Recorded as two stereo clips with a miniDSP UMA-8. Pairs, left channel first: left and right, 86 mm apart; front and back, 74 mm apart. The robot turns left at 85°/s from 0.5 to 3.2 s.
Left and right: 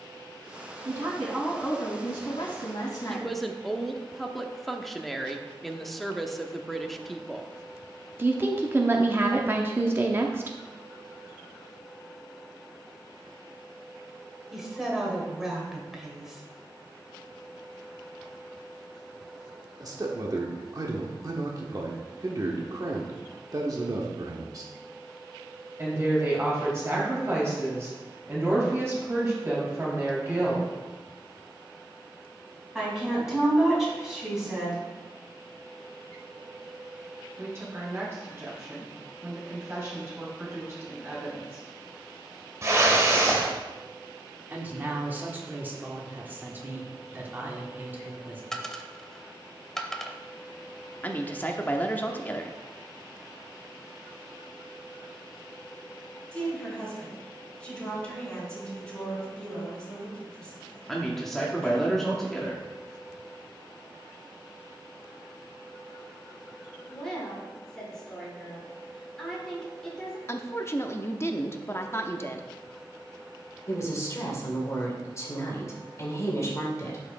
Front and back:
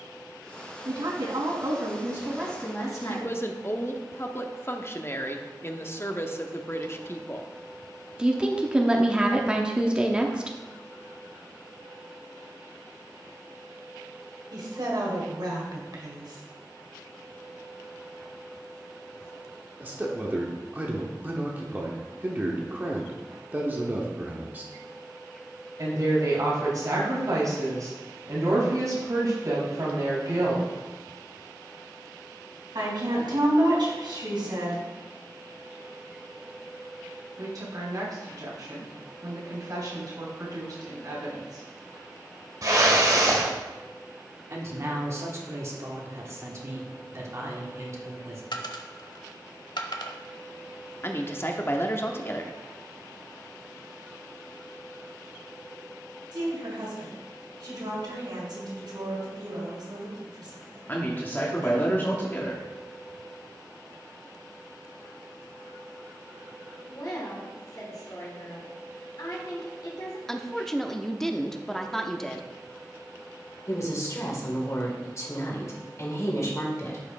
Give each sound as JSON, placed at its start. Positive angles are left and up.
{"t": 0.8, "sound": "a woman speaking", "azimuth_deg": -135, "distance_m": 4.0}
{"t": 3.1, "sound": "a woman speaking", "azimuth_deg": 10, "distance_m": 0.7}
{"t": 8.2, "sound": "a woman speaking", "azimuth_deg": -115, "distance_m": 0.8}
{"t": 14.5, "sound": "a woman speaking", "azimuth_deg": -175, "distance_m": 2.0}
{"t": 19.8, "sound": "a man speaking", "azimuth_deg": -120, "distance_m": 1.0}
{"t": 25.8, "sound": "a woman speaking", "azimuth_deg": -145, "distance_m": 3.5}
{"t": 32.8, "sound": "a woman speaking", "azimuth_deg": -175, "distance_m": 4.0}
{"t": 37.4, "sound": "a woman speaking", "azimuth_deg": -150, "distance_m": 4.0}
{"t": 42.6, "sound": "a whoosh", "azimuth_deg": -145, "distance_m": 1.3}
{"t": 44.5, "sound": "a woman speaking", "azimuth_deg": -150, "distance_m": 1.5}
{"t": 48.5, "sound": "a dropped coin", "azimuth_deg": 5, "distance_m": 0.8}
{"t": 51.0, "sound": "a man speaking", "azimuth_deg": 30, "distance_m": 0.8}
{"t": 56.3, "sound": "a woman speaking", "azimuth_deg": 170, "distance_m": 3.5}
{"t": 60.9, "sound": "a man speaking", "azimuth_deg": 10, "distance_m": 1.2}
{"t": 66.9, "sound": "a woman speaking", "azimuth_deg": 10, "distance_m": 1.7}
{"t": 70.3, "sound": "a woman speaking", "azimuth_deg": 80, "distance_m": 0.6}
{"t": 73.7, "sound": "a woman speaking", "azimuth_deg": 40, "distance_m": 1.9}